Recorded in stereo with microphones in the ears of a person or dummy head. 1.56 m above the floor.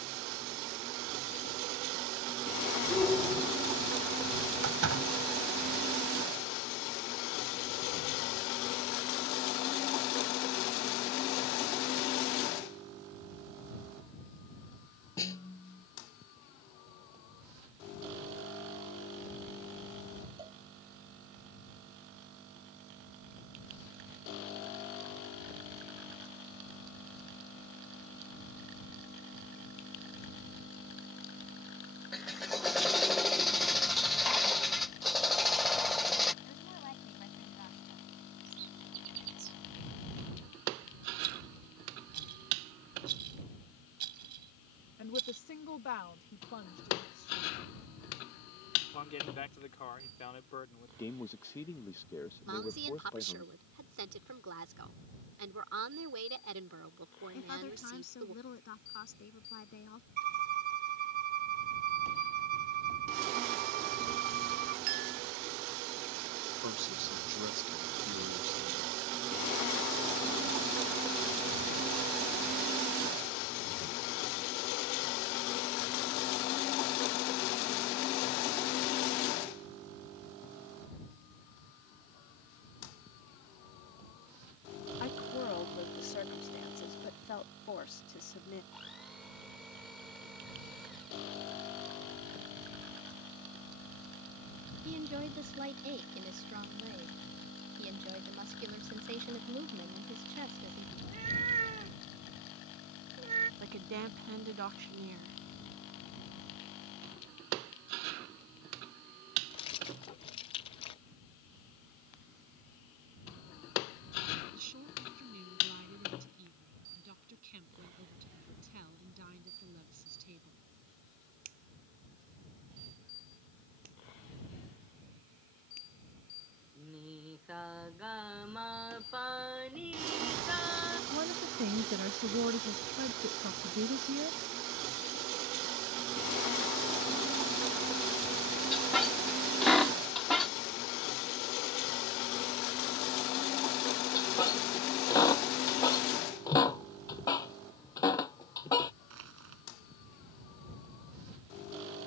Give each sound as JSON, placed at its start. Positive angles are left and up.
{"t": 2.9, "sound": "a shout", "side_deg": 0}
{"t": 4.6, "sound": "a door slam", "side_deg": -80}
{"t": 15.2, "sound": "a snare drum", "side_deg": 20}
{"t": 20.4, "sound": "a cowbell", "side_deg": -30}
{"t": 32.1, "sound": "a drill", "side_deg": 5}
{"t": 36.4, "sound": "a woman speaking", "side_deg": 50}
{"t": 38.5, "sound": "a bird", "side_deg": -75}
{"t": 41.2, "sound": "a rattle", "side_deg": -45}
{"t": 45.0, "sound": "a woman speaking", "side_deg": 60}
{"t": 48.9, "sound": "a man speaking", "side_deg": 35}
{"t": 51.0, "sound": "a man speaking", "side_deg": 20}
{"t": 52.5, "sound": "a woman speaking", "side_deg": -80}
{"t": 57.3, "sound": "a woman speaking", "side_deg": 55}
{"t": 60.2, "sound": "a violin", "side_deg": -50}
{"t": 64.9, "sound": "a clink", "side_deg": -45}
{"t": 66.6, "sound": "a man speaking", "side_deg": -65}
{"t": 85.0, "sound": "a woman speaking", "side_deg": 50}
{"t": 88.7, "sound": "a blender", "side_deg": 5}
{"t": 94.8, "sound": "a woman speaking", "side_deg": -40}
{"t": 101.0, "sound": "a cat meowing", "side_deg": -40}
{"t": 103.6, "sound": "a woman speaking", "side_deg": -55}
{"t": 109.5, "sound": "keys jangling", "side_deg": 25}
{"t": 114.5, "sound": "a woman speaking", "side_deg": -45}
{"t": 121.5, "sound": "a finger snap", "side_deg": -50}
{"t": 126.8, "sound": "singing", "side_deg": -5}
{"t": 131.1, "sound": "a woman speaking", "side_deg": -55}
{"t": 138.7, "sound": "a squeak", "side_deg": 0}
{"t": 144.2, "sound": "a squeak", "side_deg": 20}
{"t": 149.1, "sound": "crushing", "side_deg": -70}